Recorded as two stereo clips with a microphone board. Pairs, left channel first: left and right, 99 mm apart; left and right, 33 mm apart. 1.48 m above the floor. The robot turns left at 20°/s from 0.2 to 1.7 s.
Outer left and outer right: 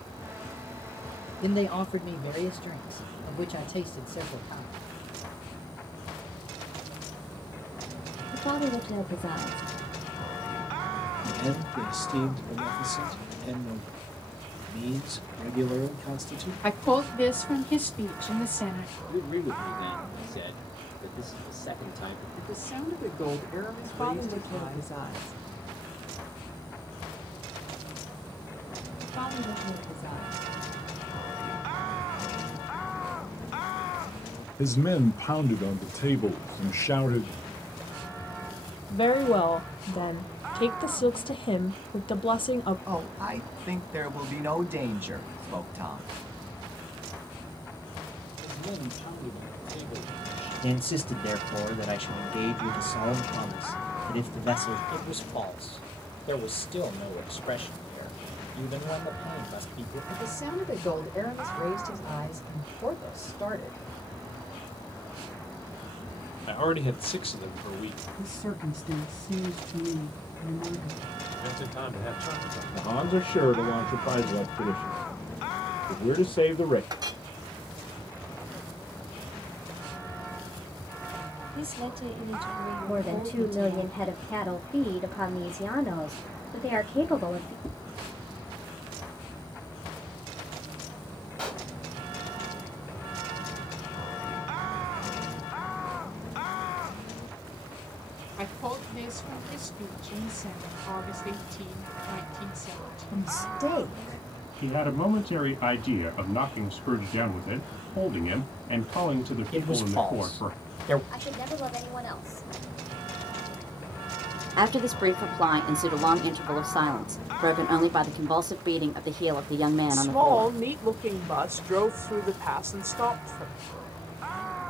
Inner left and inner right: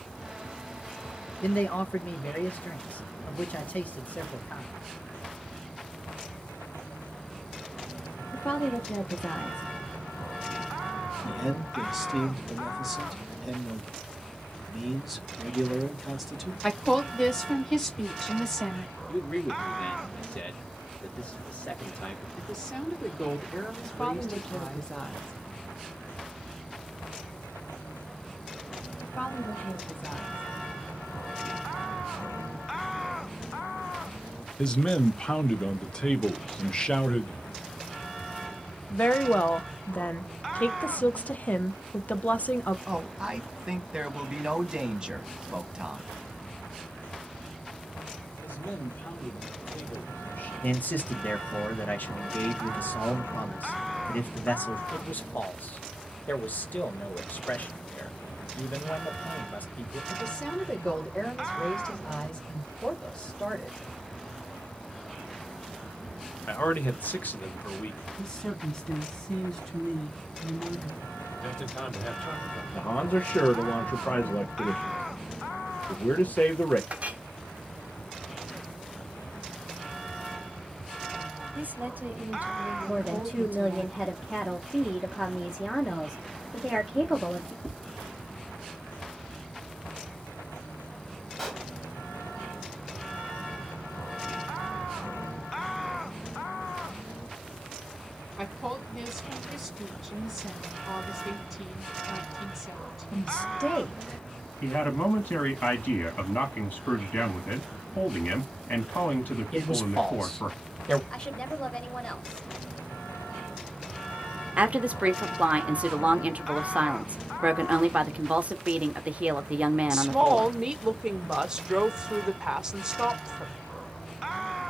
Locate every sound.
1.4 s a man speaking: 65° left (ahead or behind), 0.7 m; by 4.7 s 60° left (ahead or behind), 0.7 m
8.3 s a woman speaking: 55° left (ahead or behind), 0.6 m
11.2 s a man speaking: centre (ahead or behind), 1.5 m
16.6 s a woman speaking: 15° left (ahead or behind), 1.6 m
19.1 s a man speaking: 40° left (ahead or behind), 1.1 m
22.4 s a woman speaking: 20° left (ahead or behind), 1.4 m
23.9 s a woman speaking: 30° left (ahead or behind), 0.9 m
29.0 s a woman speaking: 85° left, 1.4 m
34.6 s a man speaking: 30° left (ahead or behind), 0.7 m
38.9 s a woman speaking: 60° left (ahead or behind), 0.6 m
42.9 s a man speaking: 20° right (ahead or behind), 1.0 m
48.4 s a man speaking: 70° left (ahead or behind), 1.4 m
50.6 s a man speaking: 70° left (ahead or behind), 1.2 m
54.9 s a man speaking: 70° left (ahead or behind), 0.9 m
60.1 s a woman speaking: 30° left (ahead or behind), 1.5 m
66.5 s a man speaking: 70° left (ahead or behind), 0.9 m
68.2 s a man speaking: 20° left (ahead or behind), 1.1 m
71.4 s a man speaking: 35° left (ahead or behind), 1.0 m
72.7 s a man speaking: 60° left (ahead or behind), 0.7 m
76.9 s a clink: 40° right (ahead or behind), 0.7 m
81.5 s a woman speaking: 75° right (ahead or behind), 0.9 m
82.9 s a woman speaking: 15° left (ahead or behind), 0.9 m
87.6 s tapping: 45° left (ahead or behind), 1.2 m
91.4 s a pop: 5° left (ahead or behind), 1.6 m
98.4 s a woman speaking: 5° left (ahead or behind), 1.6 m
103.1 s a woman speaking: 30° left (ahead or behind), 1.1 m
104.6 s a man speaking: 70° left (ahead or behind), 2.0 m
109.5 s a man speaking: 15° left (ahead or behind), 1.0 m
111.1 s a woman speaking: 30° left (ahead or behind), 1.1 m
114.6 s a woman speaking: 45° right (ahead or behind), 0.7 m
119.9 s a woman speaking: 25° right (ahead or behind), 0.5 m